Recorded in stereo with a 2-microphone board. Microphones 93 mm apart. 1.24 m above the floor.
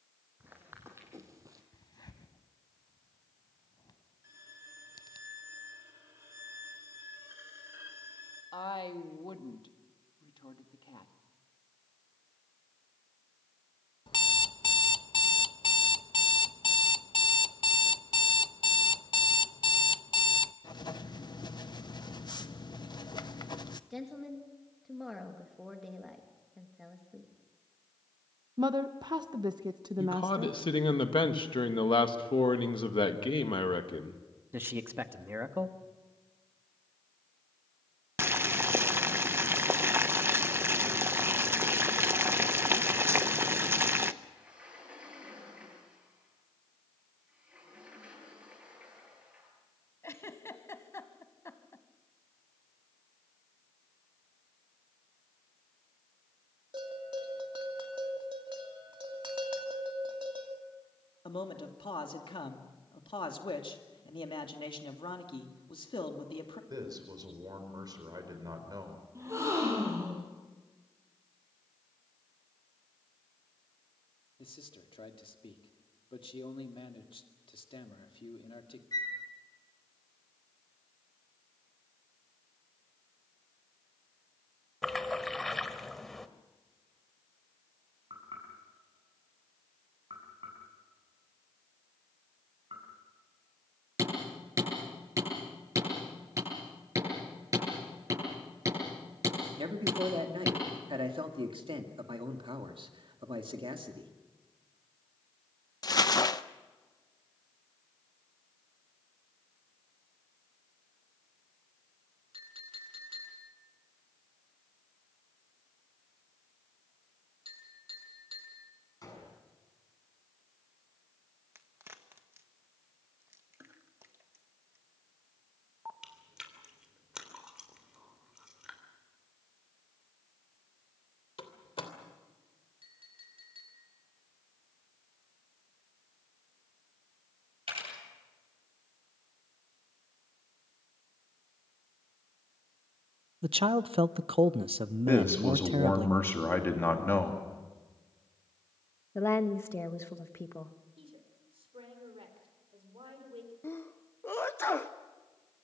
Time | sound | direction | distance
0.4 | footsteps | 20° right (ahead or behind) | 3.5 m
1.7 | a crack | 45° left (ahead or behind) | 1.5 m
4.2 | a violin | 30° right (ahead or behind) | 3 m
8.5 | a woman speaking | 55° left (ahead or behind) | 1.7 m
14.1 | an alarm clock | 60° left (ahead or behind) | 0.5 m
20.6 | writing | 50° left (ahead or behind) | 0.8 m
23.9 | a woman speaking | centre (ahead or behind) | 2.0 m
28.6 | a woman speaking | 50° right (ahead or behind) | 0.8 m
30.0 | a man speaking | 60° left (ahead or behind) | 1.7 m
34.5 | a man speaking | 25° right (ahead or behind) | 1.4 m
38.2 | boiling | 25° right (ahead or behind) | 0.8 m
44.2 | a sliding door | 15° right (ahead or behind) | 8.5 m
50.0 | a giggle | 30° left (ahead or behind) | 1.2 m
56.7 | a bell | 60° right (ahead or behind) | 2.5 m
61.2 | a man speaking | 65° left (ahead or behind) | 2.5 m
66.7 | a man speaking | 45° right (ahead or behind) | 4.5 m
69.2 | a gasp | 30° right (ahead or behind) | 7 m
74.4 | a man speaking | 65° left (ahead or behind) | 2 m
78.9 | a flute | 45° left (ahead or behind) | 6.5 m
84.8 | a splash | 5° left (ahead or behind) | 1.3 m
88.1 | knocking | 80° right | 6.5 m
94.0 | hammering | 35° right (ahead or behind) | 9 m
99.6 | a man speaking | 65° right (ahead or behind) | 2 m
105.8 | crumpling | 45° left (ahead or behind) | 0.8 m
112.3 | a clink | 80° right | 9 m
119.0 | a gunshot | 40° left (ahead or behind) | 6 m
121.5 | a crack | 25° right (ahead or behind) | 1.7 m
126.0 | chewing | 10° right (ahead or behind) | 3 m
131.4 | a door slam | 75° left (ahead or behind) | 3 m
132.8 | a clink | 75° right (ahead or behind) | 6 m
137.7 | a camera shutter | 80° right | 9.5 m
143.4 | a man speaking | 80° right | 0.6 m
145.1 | a man speaking | 25° left (ahead or behind) | 2.5 m
149.2 | a woman speaking | 25° left (ahead or behind) | 1.4 m
151.0 | a woman speaking | 90° right | 4 m
153.6 | a sneeze | 25° left (ahead or behind) | 0.7 m